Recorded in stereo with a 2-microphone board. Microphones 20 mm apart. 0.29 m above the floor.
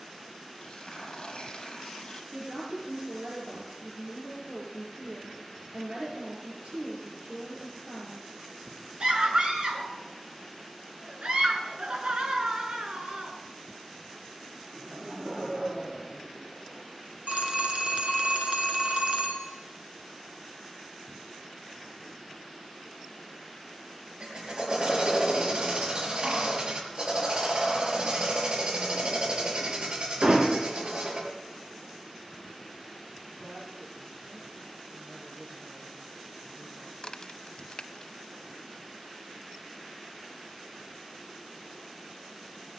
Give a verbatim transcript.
We adopted into Letterboxd with mingled hope and fear, and read it all with tears of joy and pride.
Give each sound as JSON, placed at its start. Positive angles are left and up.
{"t": 0.6, "sound": "tearing paper", "side_deg": 30, "distance_m": 4.0}
{"t": 2.3, "sound": "a woman speaking", "side_deg": -75, "distance_m": 6.0}
{"t": 9.0, "sound": "a scream", "side_deg": -55, "distance_m": 3.5}
{"t": 14.7, "sound": "laughter", "side_deg": -70, "distance_m": 7.0}
{"t": 17.3, "sound": "a phone ringing", "side_deg": -75, "distance_m": 2.5}
{"t": 24.2, "sound": "a drill", "side_deg": -60, "distance_m": 5.5}
{"t": 30.2, "sound": "hammering", "side_deg": -60, "distance_m": 3.5}
{"t": 33.3, "sound": "a woman speaking", "side_deg": -80, "distance_m": 6.0}
{"t": 37.0, "sound": "a crack", "side_deg": 40, "distance_m": 0.6}